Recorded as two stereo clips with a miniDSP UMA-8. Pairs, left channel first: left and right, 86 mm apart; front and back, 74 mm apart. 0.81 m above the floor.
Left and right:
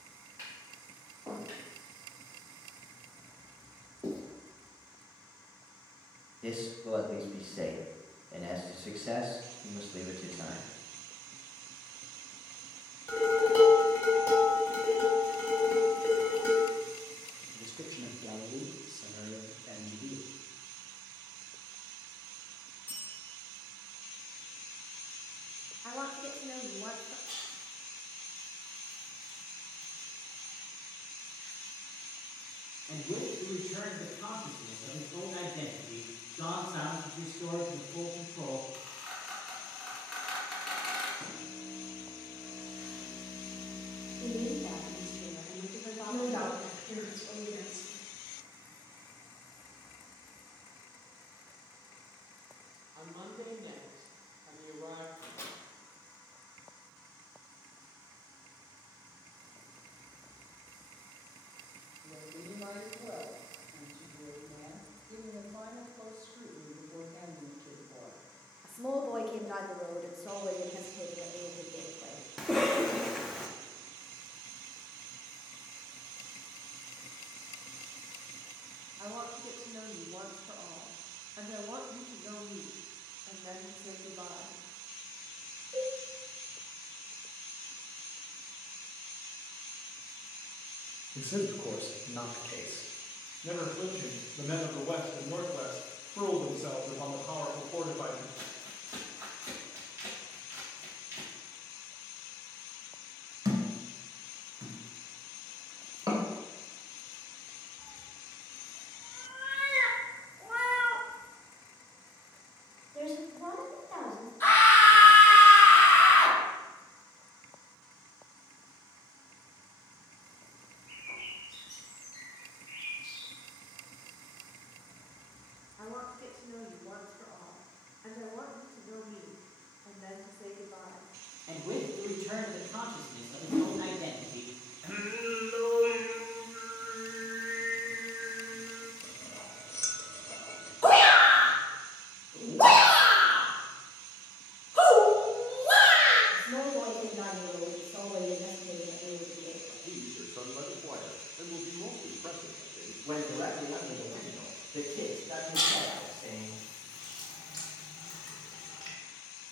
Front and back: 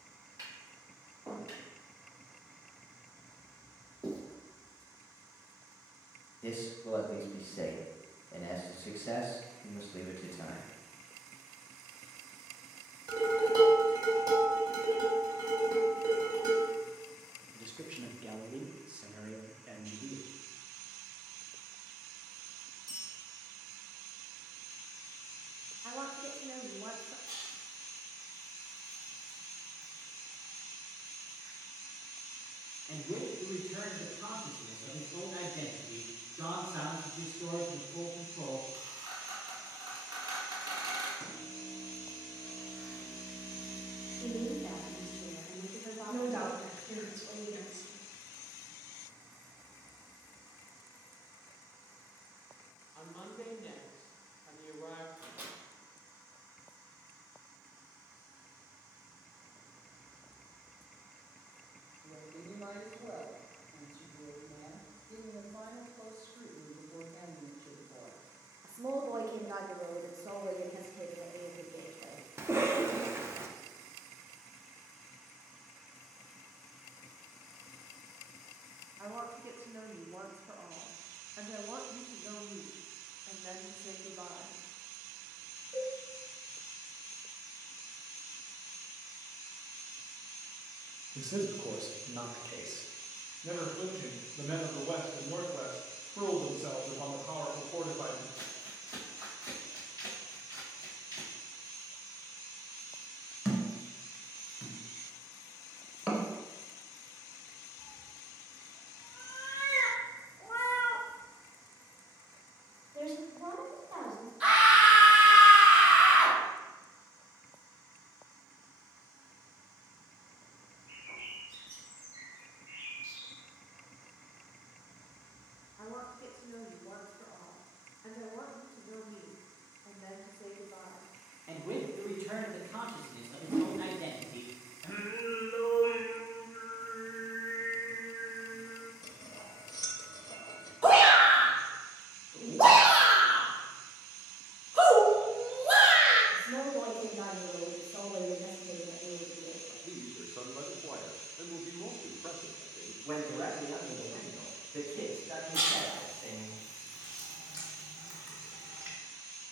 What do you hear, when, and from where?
0.4 s tapping: 145° right, 2.0 m
4.0 s writing: 145° right, 1.7 m
6.4 s a man speaking: 20° right, 0.7 m
13.1 s dishes clattering: 150° left, 1.5 m
17.5 s a man speaking: 110° right, 0.6 m
22.9 s a bell: 160° left, 1.5 m
25.8 s a woman speaking: 170° left, 0.6 m
27.3 s a splash: straight behind, 1.5 m
32.9 s a man speaking: 120° left, 1.6 m
38.7 s a squeak: straight behind, 1.4 m
41.2 s a microwave: 100° right, 1.3 m
44.2 s a woman speaking: 70° left, 0.9 m
46.1 s a woman speaking: 130° left, 1.6 m
53.0 s a woman speaking: 70° right, 0.8 m
55.2 s a microwave: 130° left, 0.9 m
62.0 s a woman speaking: 140° right, 1.5 m
68.6 s a woman speaking: straight behind, 0.6 m
72.4 s a cough: straight behind, 0.5 m
79.0 s a woman speaking: 125° right, 0.6 m
85.7 s a cowbell: 150° right, 1.9 m
91.2 s a man speaking: 160° left, 0.6 m
93.4 s a man speaking: 150° left, 1.0 m
98.3 s crumpling: 150° right, 1.6 m
103.5 s a thud: 100° right, 1.0 m
107.8 s a cat meowing: 15° right, 0.6 m
112.9 s a woman speaking: 175° left, 1.7 m
114.4 s a scream: 120° left, 1.0 m
120.9 s a bird: 125° left, 1.6 m
125.8 s a woman speaking: 45° left, 0.6 m
131.5 s a man speaking: 125° right, 0.7 m
133.5 s a whoosh: 140° left, 0.6 m
134.8 s singing: 25° right, 0.6 m
139.0 s cutlery clinking: 30° left, 0.5 m
140.8 s a shout: 135° left, 0.9 m
146.3 s a woman speaking: 160° right, 1.2 m
149.8 s a man speaking: 115° right, 0.6 m
153.0 s a man speaking: 115° right, 1.6 m
155.5 s a splash: 120° left, 1.5 m